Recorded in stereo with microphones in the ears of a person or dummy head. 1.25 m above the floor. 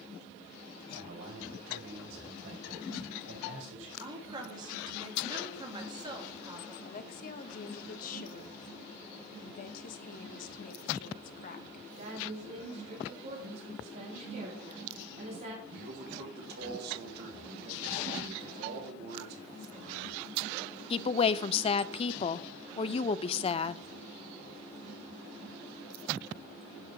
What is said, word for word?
Alexei Aldin show bent his hands to make the words crack. That is in strict accordance with Spanish character, and is that you overtook the call soldier with all the words. Keep away from sad people, or you will be sad.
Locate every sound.
0.9 s a man speaking: 80° right, 5.5 m
4.0 s a woman speaking: 30° right (ahead or behind), 2.5 m
6.8 s a woman speaking: 50° left (ahead or behind), 1.1 m
12.0 s a woman speaking: 50° right (ahead or behind), 4 m
15.7 s a man speaking: 65° right (ahead or behind), 3 m
20.9 s a woman speaking: 30° left (ahead or behind), 0.6 m